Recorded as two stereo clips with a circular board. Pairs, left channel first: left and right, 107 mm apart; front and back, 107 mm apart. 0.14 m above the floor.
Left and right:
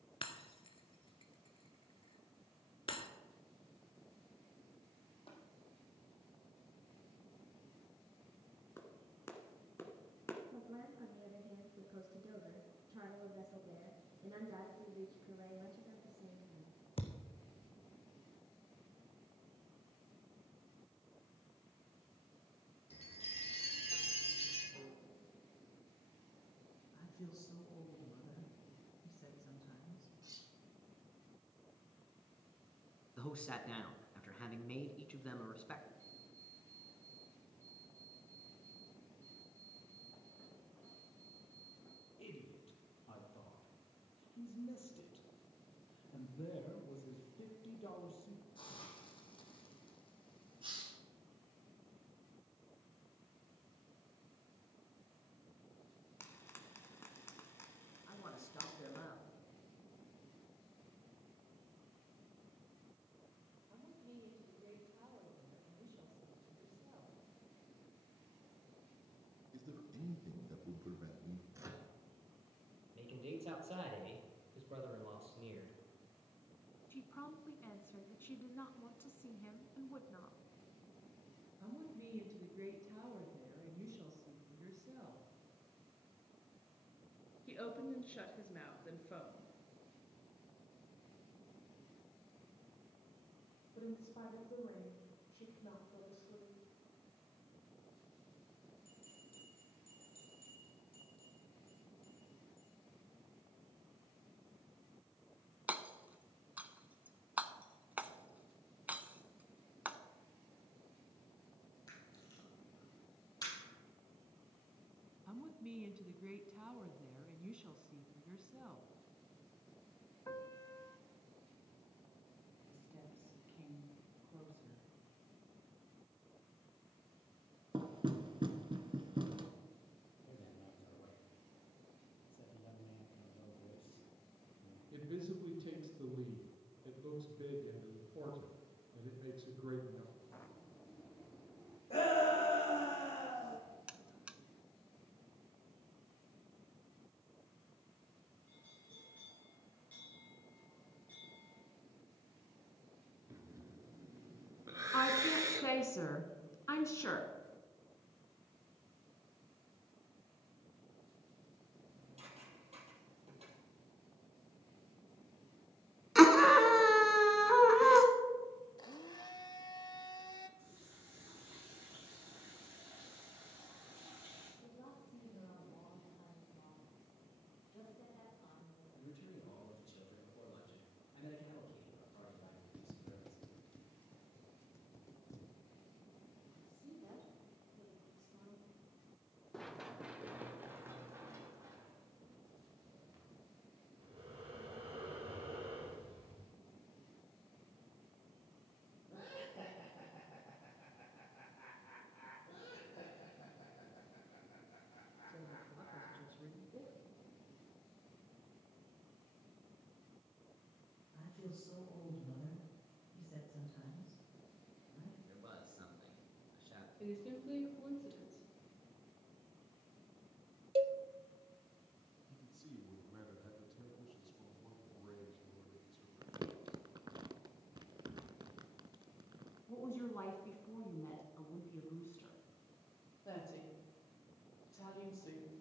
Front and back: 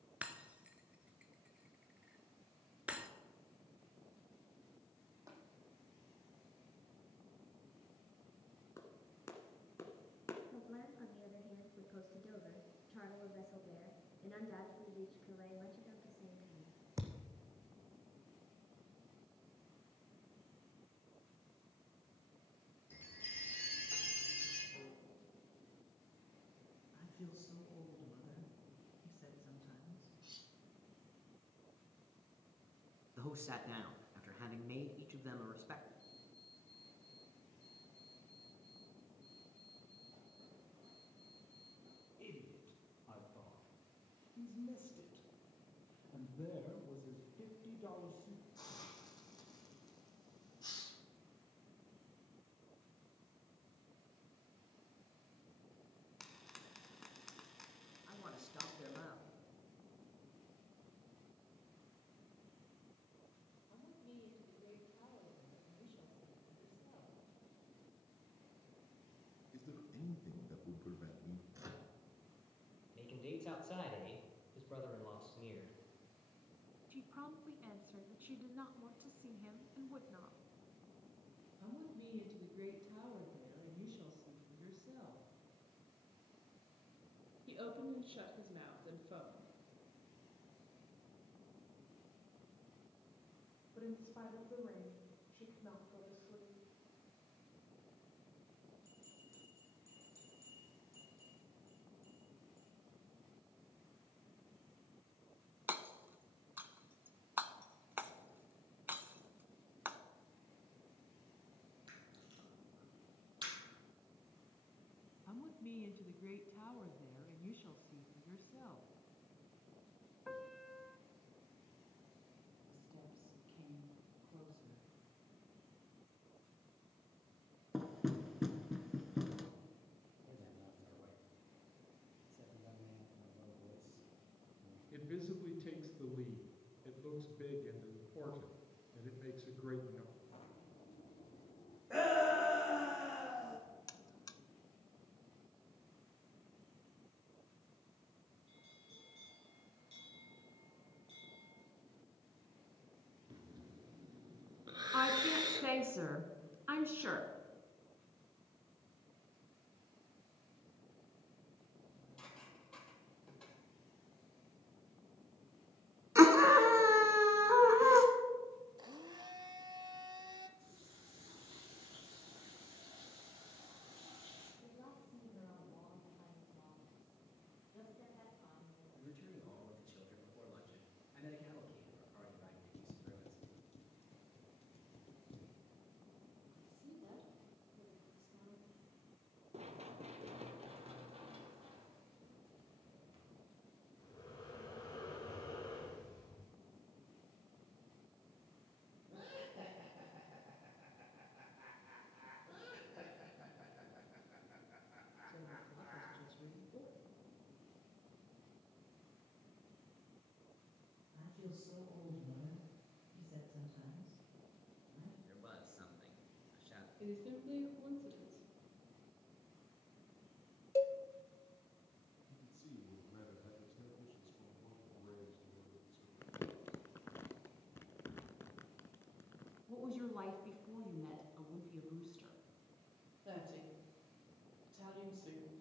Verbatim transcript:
Copeland, on the other hand, would coast to Dover, charter a vessel there, and undoubtedly reach Calais much about the same time. I feel so old, Mother, he said sometimes. The host sat down, after having made each of them a respectful. Idiot, I thought. He's missed it. And there was his fifty dollar suit. I want to stop their mouth. Come with me into the great tower there, and you shall see for yourself. Is there anything that will prevent me? Making dates outside, eh? His brother-in-law sneered. She promptly answered that she did not want to see him and would not. Come with me into the great tower there, and you shall see for yourself. He opened and shut his mouth and foamed. But in spite of the rain, she could not go to sleep. Come with me into the great tower there, and you shall see for yourself. The steps came closer. There's that mountain our way, said the young man in a low voice. It visibly takes the lead. It looks big and important, and it makes a great note. I can't say, sir. I'm sure. Just at that time, we were turning all of the children before luncheon. I met a cavalcade of our party riding through some ruins. I see that, said the first one. Said the clock has just ringed four. I feel so old, Mother, he said sometimes. Right? There was something. A shadow. It is simply a coincidence. You could see it would have mattered had the tale bushes from among the graves lured him to her. What was your life before you met Olympia Brewster? Plenty. Italian soup,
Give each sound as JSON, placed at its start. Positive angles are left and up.
{"t": 0.2, "sound": "breaking glass", "azimuth_deg": 105, "distance_m": 1.1}
{"t": 5.3, "sound": "tapping", "azimuth_deg": 120, "distance_m": 2.5}
{"t": 8.8, "sound": "a clap", "azimuth_deg": 40, "distance_m": 1.7}
{"t": 10.5, "sound": "a woman speaking", "azimuth_deg": -85, "distance_m": 1.8}
{"t": 17.0, "sound": "a thud", "azimuth_deg": 120, "distance_m": 1.3}
{"t": 22.9, "sound": "a chime", "azimuth_deg": 70, "distance_m": 3.0}
{"t": 24.7, "sound": "a snare drum", "azimuth_deg": -80, "distance_m": 2.5}
{"t": 26.9, "sound": "a woman speaking", "azimuth_deg": 55, "distance_m": 2.0}
{"t": 30.2, "sound": "cutlery clinking", "azimuth_deg": -140, "distance_m": 1.7}
{"t": 33.2, "sound": "a man speaking", "azimuth_deg": 155, "distance_m": 1.3}
{"t": 36.0, "sound": "an alarm clock", "azimuth_deg": 160, "distance_m": 5.5}
{"t": 42.2, "sound": "a man speaking", "azimuth_deg": 70, "distance_m": 3.0}
{"t": 48.5, "sound": "a hiss", "azimuth_deg": 50, "distance_m": 1.8}
{"t": 50.6, "sound": "a hiss", "azimuth_deg": -50, "distance_m": 1.9}
{"t": 56.2, "sound": "frying", "azimuth_deg": 85, "distance_m": 1.3}
{"t": 58.1, "sound": "a man speaking", "azimuth_deg": 100, "distance_m": 1.9}
{"t": 63.7, "sound": "a woman speaking", "azimuth_deg": -35, "distance_m": 4.5}
{"t": 69.5, "sound": "a man speaking", "azimuth_deg": -50, "distance_m": 2.0}
{"t": 71.5, "sound": "a microwave", "azimuth_deg": -135, "distance_m": 1.5}
{"t": 73.0, "sound": "a man speaking", "azimuth_deg": -80, "distance_m": 3.5}
{"t": 76.9, "sound": "a woman speaking", "azimuth_deg": 130, "distance_m": 1.2}
{"t": 81.6, "sound": "a woman speaking", "azimuth_deg": -140, "distance_m": 2.5}
{"t": 87.5, "sound": "a woman speaking", "azimuth_deg": 165, "distance_m": 1.9}
{"t": 93.8, "sound": "a woman speaking", "azimuth_deg": 75, "distance_m": 5.5}
{"t": 98.8, "sound": "a bell", "azimuth_deg": 120, "distance_m": 4.0}
{"t": 105.7, "sound": "hammering", "azimuth_deg": -140, "distance_m": 0.7}
{"t": 111.9, "sound": "a camera shutter", "azimuth_deg": 145, "distance_m": 5.0}
{"t": 115.3, "sound": "a woman speaking", "azimuth_deg": -30, "distance_m": 1.1}
{"t": 120.3, "sound": "a piano", "azimuth_deg": 95, "distance_m": 0.6}
{"t": 122.7, "sound": "a woman speaking", "azimuth_deg": -155, "distance_m": 3.5}
{"t": 127.7, "sound": "knocking", "azimuth_deg": -95, "distance_m": 1.1}
{"t": 130.3, "sound": "a man speaking", "azimuth_deg": 120, "distance_m": 3.5}
{"t": 134.9, "sound": "a man speaking", "azimuth_deg": -75, "distance_m": 2.5}
{"t": 140.1, "sound": "footsteps", "azimuth_deg": 25, "distance_m": 2.5}
{"t": 141.9, "sound": "a shout", "azimuth_deg": 95, "distance_m": 6.0}
{"t": 143.9, "sound": "a buzzer", "azimuth_deg": -20, "distance_m": 0.6}
{"t": 148.5, "sound": "a bell", "azimuth_deg": 165, "distance_m": 7.5}
{"t": 153.3, "sound": "breathing", "azimuth_deg": -140, "distance_m": 1.2}
{"t": 154.9, "sound": "a woman speaking", "azimuth_deg": 130, "distance_m": 1.7}
{"t": 161.8, "sound": "dishes clattering", "azimuth_deg": -80, "distance_m": 3.0}
{"t": 166.2, "sound": "a scream", "azimuth_deg": -175, "distance_m": 1.1}
{"t": 168.8, "sound": "a blender", "azimuth_deg": 135, "distance_m": 0.7}
{"t": 170.6, "sound": "a running tap", "azimuth_deg": -155, "distance_m": 7.0}
{"t": 174.6, "sound": "a woman speaking", "azimuth_deg": 55, "distance_m": 5.0}
{"t": 178.9, "sound": "a man speaking", "azimuth_deg": 80, "distance_m": 7.5}
{"t": 182.7, "sound": "footsteps", "azimuth_deg": -10, "distance_m": 1.0}
{"t": 186.5, "sound": "a woman speaking", "azimuth_deg": -150, "distance_m": 5.0}
{"t": 189.5, "sound": "running footsteps", "azimuth_deg": 175, "distance_m": 1.4}
{"t": 194.0, "sound": "breathing", "azimuth_deg": -50, "distance_m": 3.5}
{"t": 199.1, "sound": "laughter", "azimuth_deg": 155, "distance_m": 4.0}
{"t": 202.4, "sound": "laughter", "azimuth_deg": 100, "distance_m": 5.5}
{"t": 205.3, "sound": "a man speaking", "azimuth_deg": -20, "distance_m": 2.5}
{"t": 211.1, "sound": "a woman speaking", "azimuth_deg": 170, "distance_m": 6.0}
{"t": 215.3, "sound": "a man speaking", "azimuth_deg": -105, "distance_m": 2.5}
{"t": 217.0, "sound": "a woman speaking", "azimuth_deg": 180, "distance_m": 4.0}
{"t": 220.8, "sound": "a cowbell", "azimuth_deg": -65, "distance_m": 0.9}
{"t": 222.3, "sound": "a man speaking", "azimuth_deg": 0, "distance_m": 4.5}
{"t": 226.2, "sound": "crumpling", "azimuth_deg": -60, "distance_m": 0.5}
{"t": 229.7, "sound": "a woman speaking", "azimuth_deg": 105, "distance_m": 1.6}
{"t": 233.2, "sound": "a woman speaking", "azimuth_deg": 145, "distance_m": 5.5}